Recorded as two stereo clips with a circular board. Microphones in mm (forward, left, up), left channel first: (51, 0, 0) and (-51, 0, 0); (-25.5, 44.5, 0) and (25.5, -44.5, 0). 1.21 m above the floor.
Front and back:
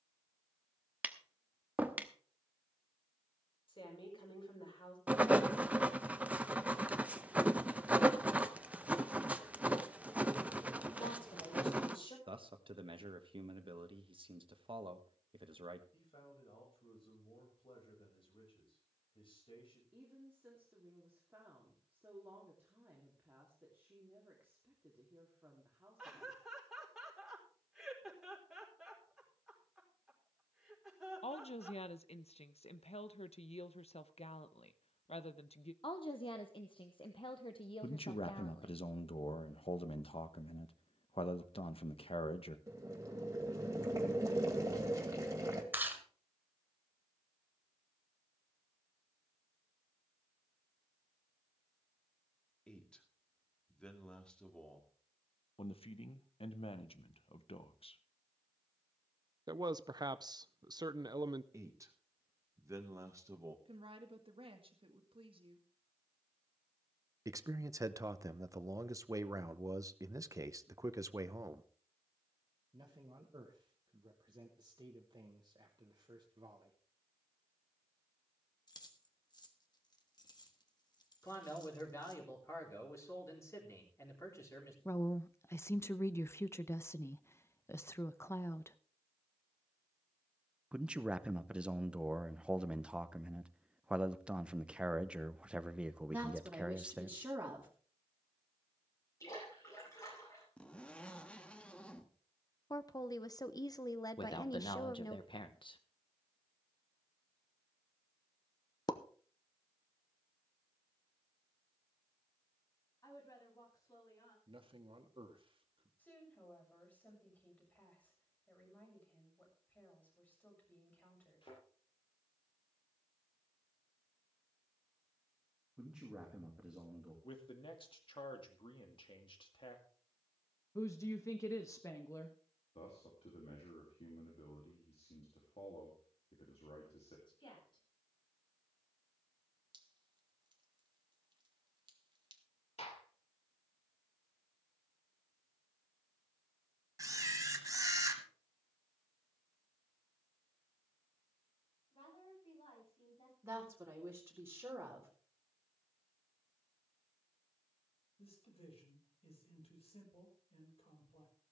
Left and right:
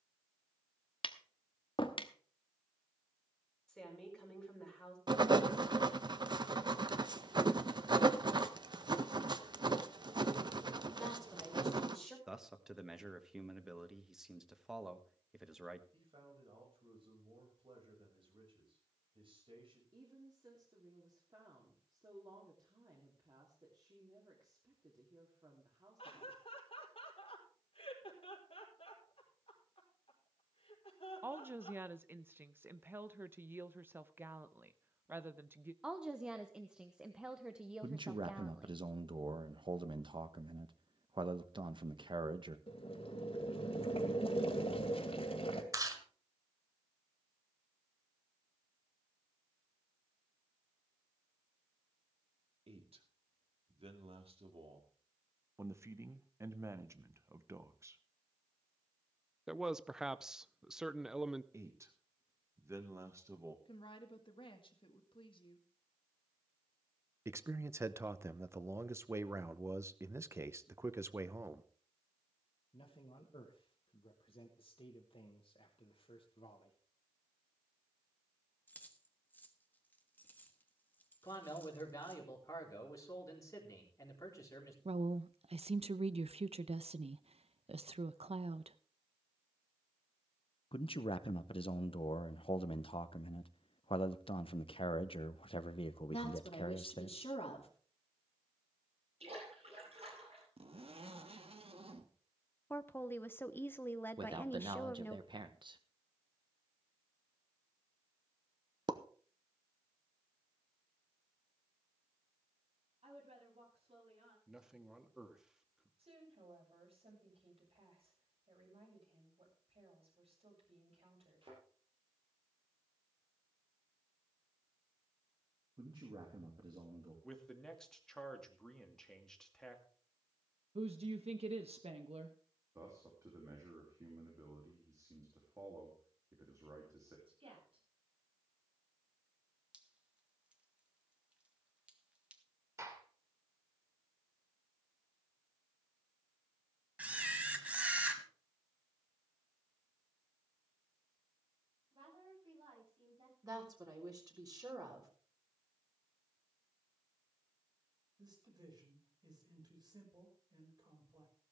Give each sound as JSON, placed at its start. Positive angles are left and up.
{"t": 1.0, "sound": "tapping", "azimuth_deg": 110, "distance_m": 0.9}
{"t": 3.7, "sound": "a woman speaking", "azimuth_deg": 35, "distance_m": 5.0}
{"t": 5.1, "sound": "writing", "azimuth_deg": -105, "distance_m": 0.7}
{"t": 11.0, "sound": "a woman speaking", "azimuth_deg": 30, "distance_m": 6.0}
{"t": 12.3, "sound": "a man speaking", "azimuth_deg": -145, "distance_m": 1.3}
{"t": 15.9, "sound": "a man speaking", "azimuth_deg": -30, "distance_m": 6.0}
{"t": 19.9, "sound": "a woman speaking", "azimuth_deg": -110, "distance_m": 3.0}
{"t": 26.0, "sound": "laughter", "azimuth_deg": 95, "distance_m": 4.5}
{"t": 31.2, "sound": "a woman speaking", "azimuth_deg": 10, "distance_m": 0.7}
{"t": 35.8, "sound": "a woman speaking", "azimuth_deg": 20, "distance_m": 0.9}
{"t": 37.8, "sound": "a man speaking", "azimuth_deg": -25, "distance_m": 1.0}
{"t": 42.7, "sound": "boiling", "azimuth_deg": 125, "distance_m": 2.0}
{"t": 45.7, "sound": "chewing", "azimuth_deg": -110, "distance_m": 1.8}
{"t": 52.7, "sound": "a man speaking", "azimuth_deg": -80, "distance_m": 2.0}
{"t": 55.6, "sound": "a man speaking", "azimuth_deg": 0, "distance_m": 0.9}
{"t": 59.5, "sound": "a man speaking", "azimuth_deg": -145, "distance_m": 0.6}
{"t": 61.5, "sound": "a man speaking", "azimuth_deg": -120, "distance_m": 1.7}
{"t": 63.6, "sound": "a woman speaking", "azimuth_deg": 150, "distance_m": 1.8}
{"t": 67.2, "sound": "a man speaking", "azimuth_deg": -125, "distance_m": 0.8}
{"t": 72.7, "sound": "a man speaking", "azimuth_deg": 135, "distance_m": 1.5}
{"t": 78.7, "sound": "keys jangling", "azimuth_deg": 45, "distance_m": 1.4}
{"t": 81.2, "sound": "a man speaking", "azimuth_deg": 60, "distance_m": 4.0}
{"t": 84.8, "sound": "a woman speaking", "azimuth_deg": -65, "distance_m": 0.7}
{"t": 90.7, "sound": "a man speaking", "azimuth_deg": 100, "distance_m": 0.8}
{"t": 96.1, "sound": "a woman speaking", "azimuth_deg": 110, "distance_m": 2.5}
{"t": 99.2, "sound": "a splash", "azimuth_deg": -55, "distance_m": 9.0}
{"t": 100.6, "sound": "a zipper", "azimuth_deg": -80, "distance_m": 1.3}
{"t": 102.7, "sound": "a woman speaking", "azimuth_deg": 50, "distance_m": 0.8}
{"t": 104.2, "sound": "a man speaking", "azimuth_deg": -30, "distance_m": 1.2}
{"t": 108.9, "sound": "a pop", "azimuth_deg": -35, "distance_m": 0.8}
{"t": 113.0, "sound": "a woman speaking", "azimuth_deg": -55, "distance_m": 7.5}
{"t": 114.5, "sound": "a man speaking", "azimuth_deg": -145, "distance_m": 1.7}
{"t": 116.0, "sound": "a woman speaking", "azimuth_deg": -75, "distance_m": 7.5}
{"t": 121.4, "sound": "a thud", "azimuth_deg": -35, "distance_m": 7.0}
{"t": 125.8, "sound": "a man speaking", "azimuth_deg": -100, "distance_m": 2.5}
{"t": 127.2, "sound": "a man speaking", "azimuth_deg": 35, "distance_m": 2.0}
{"t": 130.8, "sound": "a woman speaking", "azimuth_deg": -60, "distance_m": 1.1}
{"t": 132.8, "sound": "a man speaking", "azimuth_deg": -5, "distance_m": 3.0}
{"t": 137.3, "sound": "a woman speaking", "azimuth_deg": -40, "distance_m": 7.0}
{"t": 139.7, "sound": "dripping", "azimuth_deg": -140, "distance_m": 1.5}
{"t": 142.8, "sound": "a gunshot", "azimuth_deg": 0, "distance_m": 2.5}
{"t": 147.0, "sound": "a camera shutter", "azimuth_deg": -135, "distance_m": 1.5}
{"t": 151.9, "sound": "a woman speaking", "azimuth_deg": -25, "distance_m": 9.0}
{"t": 153.4, "sound": "a woman speaking", "azimuth_deg": -115, "distance_m": 4.0}
{"t": 158.2, "sound": "a man speaking", "azimuth_deg": -15, "distance_m": 5.5}